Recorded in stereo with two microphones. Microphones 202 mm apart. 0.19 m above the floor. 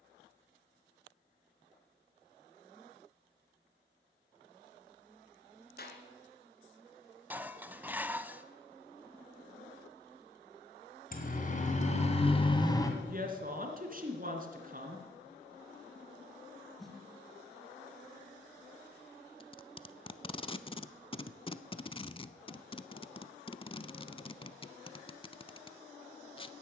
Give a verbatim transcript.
Yes, Aunt, if she wants to come.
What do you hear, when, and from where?
5.8 s a clap: 50° left (ahead or behind), 1.8 m
7.3 s dishes clattering: 10° right (ahead or behind), 0.7 m
11.1 s a siren: 45° left (ahead or behind), 2.5 m; by 12.9 s 15° left (ahead or behind), 1.8 m
13.0 s a woman speaking: 45° right (ahead or behind), 2.5 m
16.8 s a snare drum: centre (ahead or behind), 2.5 m
19.4 s tape being pulled: 25° left (ahead or behind), 0.5 m